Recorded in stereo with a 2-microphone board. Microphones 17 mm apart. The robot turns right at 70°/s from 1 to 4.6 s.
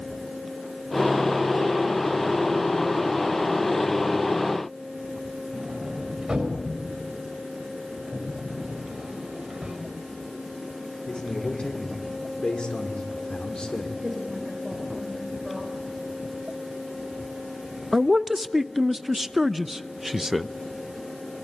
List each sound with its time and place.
5.5 s a sliding door: 70° right (ahead or behind), 5.5 m
11.1 s a man speaking: 80° left, 2.5 m
14.0 s a woman speaking: 10° right (ahead or behind), 4.5 m
17.9 s a man speaking: 25° right (ahead or behind), 0.7 m